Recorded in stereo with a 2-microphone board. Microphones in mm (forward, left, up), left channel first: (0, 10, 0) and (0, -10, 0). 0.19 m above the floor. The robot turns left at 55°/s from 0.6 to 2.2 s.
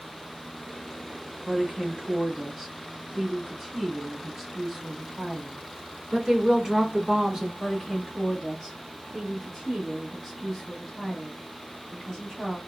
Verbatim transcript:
Mother came toward us, pleading fatigue and an excuse for retiring. But they will drop the bombs, and Mother came toward us, pleading fatigue and an excuse for retiring. Because in Charles,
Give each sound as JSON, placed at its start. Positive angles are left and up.
{"t": 1.5, "sound": "a woman speaking", "azimuth_deg": 0, "distance_m": 1.2}
{"t": 6.1, "sound": "a woman speaking", "side_deg": -20, "distance_m": 1.4}
{"t": 7.6, "sound": "a woman speaking", "side_deg": 15, "distance_m": 1.1}